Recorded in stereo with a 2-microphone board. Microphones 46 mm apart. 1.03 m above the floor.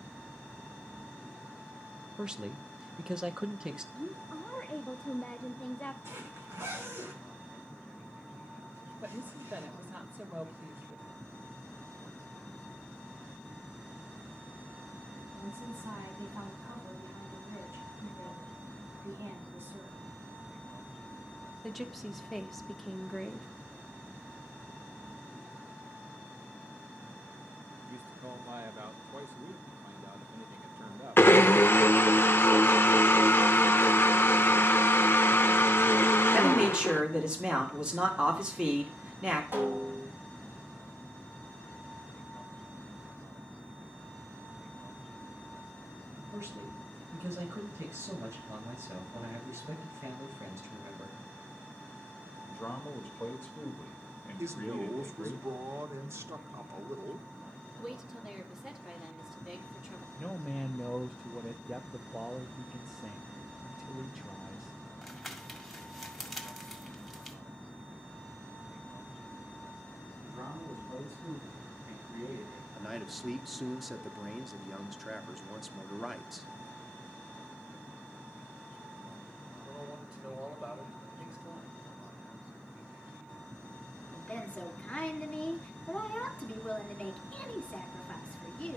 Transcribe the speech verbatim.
Firstly, because I couldn't take... You are able to imagine things out... But Missus Bennet was not so well pleased with it. Once inside, they found cover behind a ridge in the building. The end was certain. The gypsy's face became grave. Used to call by about twice a week to find out if anything had turned up. Then he made sure that his mount was not off his feed, napped. Firstly, because I couldn't take so much upon myself when I have respected family friends to remember. Drama was played smoothly, and his nose was broad and stuck up a little. Wait until they are beset by them is to beg for trouble. No man knows to what a depth of folly he can sink until he tries. Drama was played smoothly and created. A night of sleep soon set the brains of Young's trappers once more to rights. I wanted to know all about it. It takes time. You've been so kind to me that I ought to be willing to make any sacrifice for you.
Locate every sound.
2.2 s a man speaking: 15° right (ahead or behind), 0.9 m
3.9 s a woman speaking: 15° left (ahead or behind), 0.6 m
6.0 s a zipper: 70° right (ahead or behind), 8.5 m
9.0 s a woman speaking: 40° right (ahead or behind), 2.5 m
15.3 s a woman speaking: 60° right (ahead or behind), 8.5 m
21.6 s a woman speaking: centre (ahead or behind), 1.2 m
27.9 s a man speaking: 55° right (ahead or behind), 0.7 m
31.2 s a blender: 50° left (ahead or behind), 0.6 m
36.3 s a man speaking: 20° right (ahead or behind), 3 m
39.5 s a snare drum: 45° right (ahead or behind), 6 m
46.3 s a man speaking: 75° right (ahead or behind), 7.5 m
52.5 s a man speaking: 20° left (ahead or behind), 1.7 m
54.4 s a man speaking: 85° right, 1.4 m
57.8 s a woman speaking: 10° right (ahead or behind), 2 m
60.2 s a man speaking: 5° right (ahead or behind), 0.6 m
65.0 s crumpling: centre (ahead or behind), 1.8 m
70.2 s a man speaking: 80° right, 4.5 m
72.7 s a man speaking: centre (ahead or behind), 0.8 m
79.7 s a man speaking: 25° right (ahead or behind), 5 m
84.1 s a woman speaking: 25° left (ahead or behind), 2.5 m